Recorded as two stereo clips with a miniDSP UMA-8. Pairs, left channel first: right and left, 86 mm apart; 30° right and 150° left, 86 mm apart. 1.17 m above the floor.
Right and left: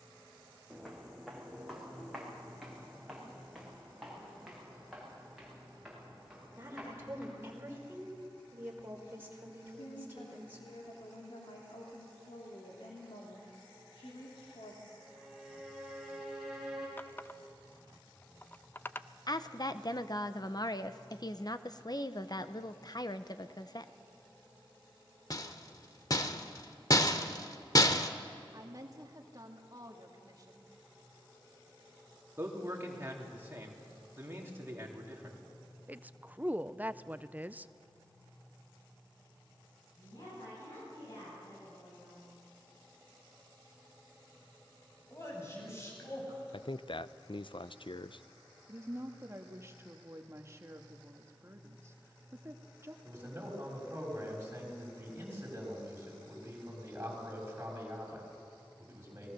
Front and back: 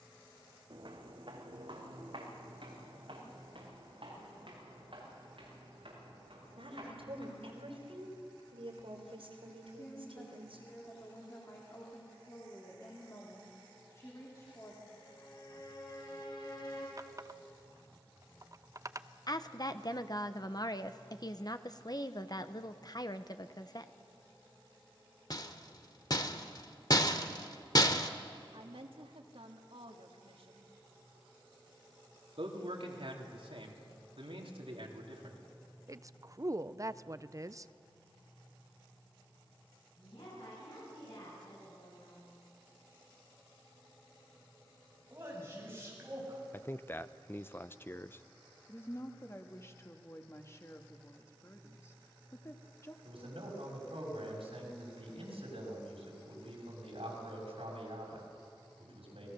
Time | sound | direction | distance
0.7 | footsteps | straight behind | 3.5 m
6.6 | a woman speaking | 155° left | 4.5 m
9.6 | a woman speaking | 85° right | 3 m
15.0 | a violin | straight ahead | 7 m
17.0 | a running tap | 155° right | 0.6 m
19.3 | a woman speaking | 60° right | 0.9 m
25.3 | a rattle | 60° right | 1.1 m
28.5 | a woman speaking | 140° left | 1.9 m
32.4 | a man speaking | 155° left | 3 m
35.9 | a woman speaking | 150° left | 0.5 m
40.0 | a woman speaking | 55° right | 10 m
45.1 | a man speaking | 150° right | 8.5 m
46.5 | a man speaking | 95° right | 0.6 m
48.7 | a woman speaking | 30° left | 1.5 m
53.0 | a man speaking | 160° left | 6.5 m